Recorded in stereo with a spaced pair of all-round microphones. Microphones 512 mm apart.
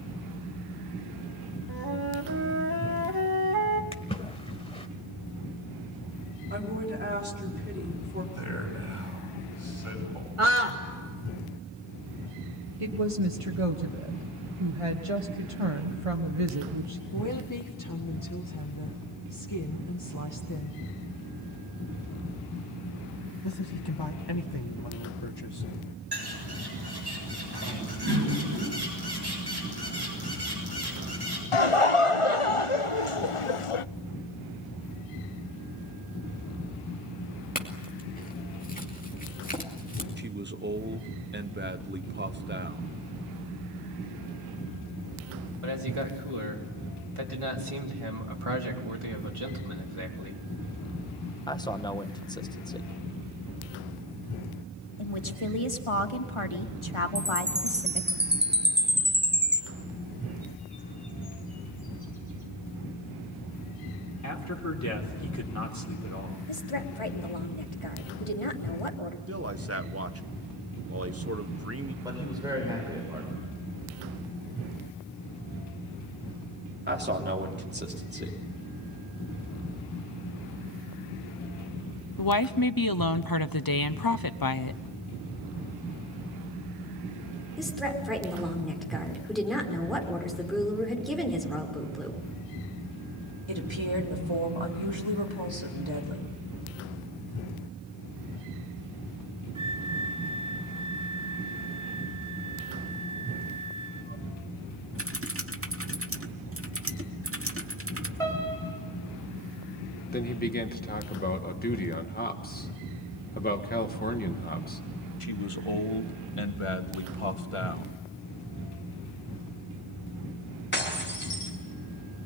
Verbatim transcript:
I'm going to ask your pity for... There now. Ah! It was Mister Gotobed, who had just returned from a visit which... Boil beef tongue until tender, skin and slice thin. As if he can buy anything money will purchase. She was old and badly puffed out. But as he got cooler, that did not seem to him a project worthy of a gentleman exactly. I saw no inconsistency. In which Phileas Fogg and party travel by the Pacific. After her death, he could not sleep at all. This threat frightened the long-necked guard, who did not know what order. Still I sat watching, while a sort of dreamy... But he was very happy at heart. I saw no inconsistency. The wife may be alone part of the day and profit by it. This threat frightened the long-necked guard, who did not know what orders the Boolooroo had given his Royal Boo-Blue. It appeared in a form unusually repulsive and deadly. Then he began to talk about a duty on hops, about Californian hops. She was old and badly puffed out.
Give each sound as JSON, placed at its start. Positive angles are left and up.
{"t": 1.7, "sound": "a flute", "side_deg": -45, "distance_m": 1.5}
{"t": 3.9, "sound": "a splash", "side_deg": 10, "distance_m": 1.5}
{"t": 6.5, "sound": "a woman speaking", "side_deg": -20, "distance_m": 5.0}
{"t": 8.3, "sound": "a man speaking", "side_deg": -80, "distance_m": 9.0}
{"t": 10.4, "sound": "a scream", "side_deg": -75, "distance_m": 1.4}
{"t": 12.8, "sound": "a woman speaking", "side_deg": -80, "distance_m": 1.5}
{"t": 17.1, "sound": "a woman speaking", "side_deg": 40, "distance_m": 1.7}
{"t": 23.4, "sound": "a man speaking", "side_deg": 50, "distance_m": 1.5}
{"t": 26.1, "sound": "a bird", "side_deg": -50, "distance_m": 8.0}
{"t": 31.5, "sound": "laughter", "side_deg": 75, "distance_m": 0.7}
{"t": 37.5, "sound": "a clink", "side_deg": 15, "distance_m": 2.5}
{"t": 40.2, "sound": "a man speaking", "side_deg": -20, "distance_m": 1.0}
{"t": 45.6, "sound": "a man speaking", "side_deg": -75, "distance_m": 3.5}
{"t": 51.5, "sound": "a man speaking", "side_deg": 10, "distance_m": 1.1}
{"t": 55.0, "sound": "a woman speaking", "side_deg": 70, "distance_m": 2.5}
{"t": 57.1, "sound": "a chime", "side_deg": -20, "distance_m": 0.9}
{"t": 59.7, "sound": "a bird", "side_deg": 15, "distance_m": 7.5}
{"t": 64.2, "sound": "a man speaking", "side_deg": 35, "distance_m": 4.5}
{"t": 66.5, "sound": "a woman speaking", "side_deg": 75, "distance_m": 3.0}
{"t": 69.3, "sound": "a man speaking", "side_deg": -30, "distance_m": 1.2}
{"t": 72.0, "sound": "a man speaking", "side_deg": -5, "distance_m": 6.0}
{"t": 76.9, "sound": "a man speaking", "side_deg": -20, "distance_m": 3.0}
{"t": 82.2, "sound": "a woman speaking", "side_deg": 45, "distance_m": 0.8}
{"t": 87.6, "sound": "a woman speaking", "side_deg": 0, "distance_m": 5.0}
{"t": 93.5, "sound": "a woman speaking", "side_deg": -60, "distance_m": 4.0}
{"t": 99.5, "sound": "a flute", "side_deg": -70, "distance_m": 1.1}
{"t": 105.0, "sound": "typing on a keyboard", "side_deg": -25, "distance_m": 1.4}
{"t": 108.2, "sound": "a piano", "side_deg": -75, "distance_m": 6.0}
{"t": 110.1, "sound": "a man speaking", "side_deg": 15, "distance_m": 2.0}
{"t": 115.2, "sound": "a man speaking", "side_deg": 75, "distance_m": 1.5}
{"t": 120.7, "sound": "breaking glass", "side_deg": 20, "distance_m": 6.5}